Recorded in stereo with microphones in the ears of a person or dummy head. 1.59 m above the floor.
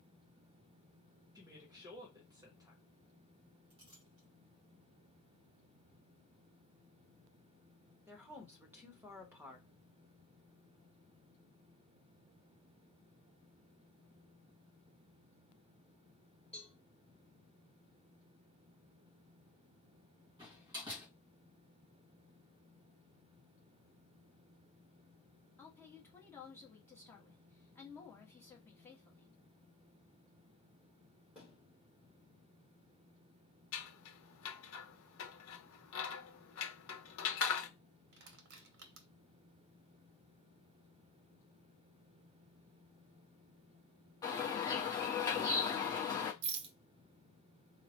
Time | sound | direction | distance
1.4 | a woman speaking | 15° right (ahead or behind) | 1.0 m
3.7 | a clink | 30° right (ahead or behind) | 1.2 m
8.1 | a woman speaking | 10° right (ahead or behind) | 0.9 m
16.5 | a cowbell | 10° left (ahead or behind) | 2.5 m
20.4 | a door slam | 20° right (ahead or behind) | 1.7 m
25.6 | a woman speaking | 15° left (ahead or behind) | 1.1 m
31.4 | a thud | 5° right (ahead or behind) | 1.3 m
33.7 | scissors | 70° left (ahead or behind) | 0.7 m
38.1 | crushing | 60° right (ahead or behind) | 0.6 m
44.2 | a bird | 25° left (ahead or behind) | 0.8 m
46.4 | a rattle | 35° right (ahead or behind) | 0.6 m